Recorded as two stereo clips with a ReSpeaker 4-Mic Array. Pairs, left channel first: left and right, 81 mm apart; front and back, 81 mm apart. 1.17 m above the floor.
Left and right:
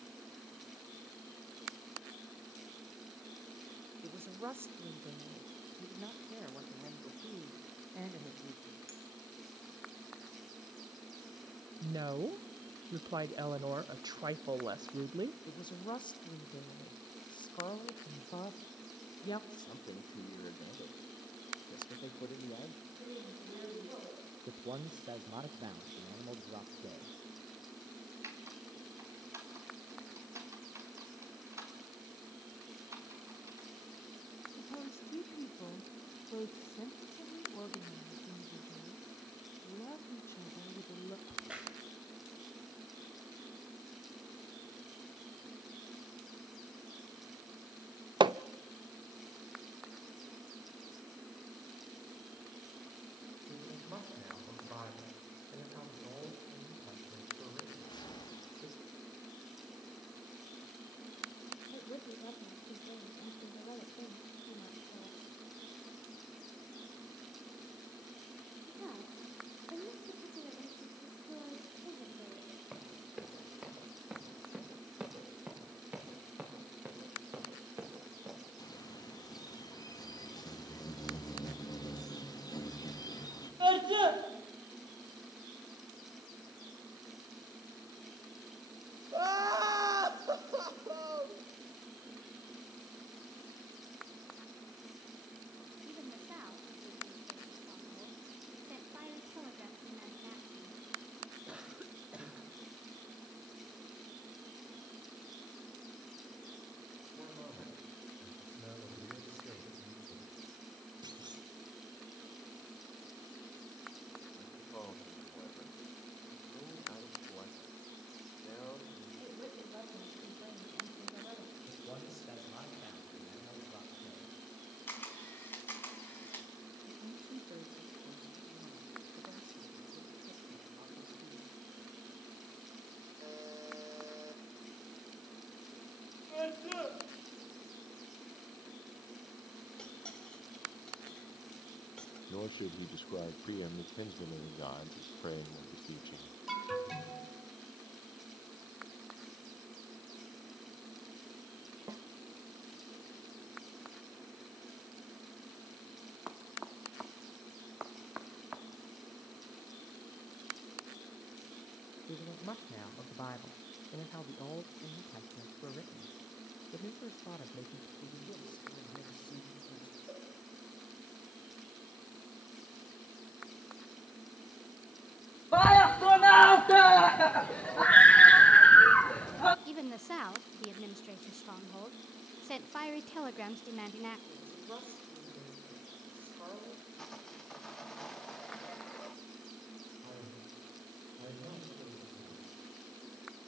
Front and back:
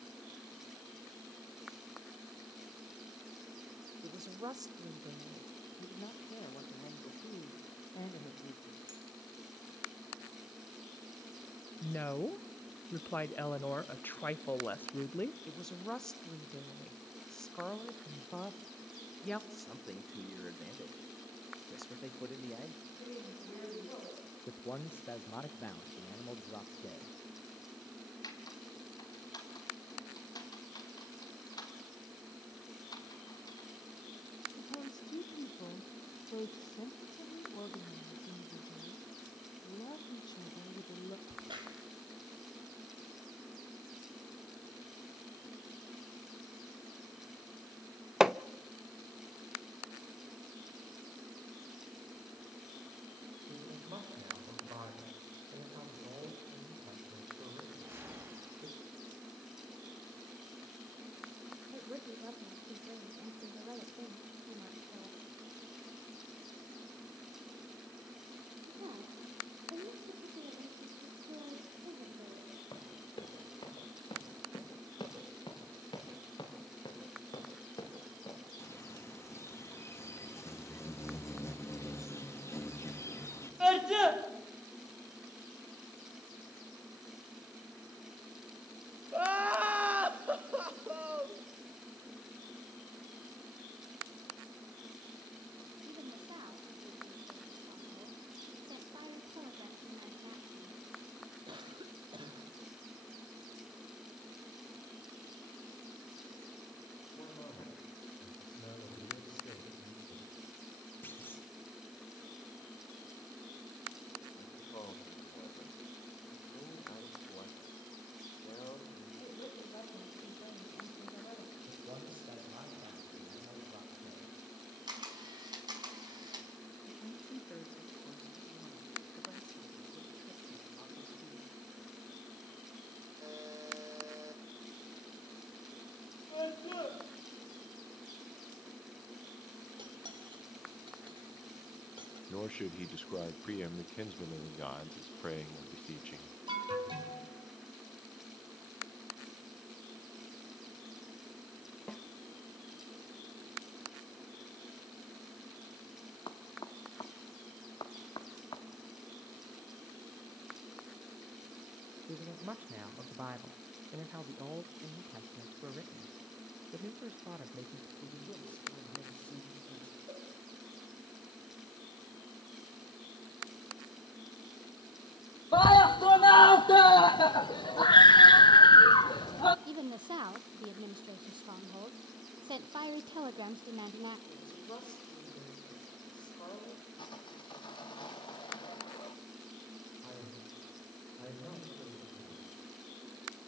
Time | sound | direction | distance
4.0 | a woman speaking | 150° right | 0.7 m
5.8 | a man speaking | 20° right | 1.6 m
8.9 | a clink | 145° right | 3.5 m
11.8 | a woman speaking | 65° right | 0.5 m
15.5 | a woman speaking | 80° left | 1.0 m
19.5 | a man speaking | 90° left | 0.9 m
22.9 | a woman speaking | 60° right | 8.5 m
24.5 | a man speaking | 65° right | 0.6 m
28.2 | typing on a keyboard | 35° right | 3.5 m
34.6 | a woman speaking | 30° left | 1.2 m
41.3 | a crack | 165° right | 3.5 m
48.2 | hammering | 100° right | 0.6 m
53.5 | a man speaking | 155° right | 4 m
57.7 | a whoosh | 120° left | 1.5 m
61.7 | a woman speaking | 115° left | 2.5 m
68.7 | a woman speaking | 170° right | 3 m
72.7 | running footsteps | 10° right | 6.5 m
78.6 | a bird | 55° left | 2 m
83.6 | a scream | 100° right | 3 m
89.1 | crying | 115° right | 1.3 m
95.8 | a woman speaking | 160° right | 3 m
101.5 | a cough | 165° right | 3 m
107.2 | a man speaking | 35° right | 4.5 m
111.0 | a clunk | 65° right | 2 m
114.4 | a man speaking | 20° left | 2 m
119.2 | a woman speaking | 25° right | 7 m
121.7 | a man speaking | straight behind | 6.5 m
124.9 | a camera shutter | 155° left | 3.5 m
126.9 | a woman speaking | 75° right | 2 m
133.2 | a buzzer | 135° right | 1.9 m
136.3 | a scream | 5° left | 3 m
139.8 | cutlery clinking | 170° left | 2.5 m
142.3 | a man speaking | 75° left | 0.6 m
146.5 | an alarm | 175° right | 6.5 m
151.9 | a snare drum | 75° right | 0.6 m
156.3 | knocking | 10° right | 1.5 m
162.1 | a man speaking | 125° left | 0.7 m
168.0 | a man speaking | 75° left | 2.5 m
170.1 | a cowbell | 160° right | 2.5 m
175.5 | a scream | 15° left | 0.5 m
179.7 | a woman speaking | 175° left | 0.7 m
184.3 | a woman speaking | 25° right | 4.5 m
187.0 | sawing | 5° left | 1.4 m
190.0 | a man speaking | 95° right | 4.5 m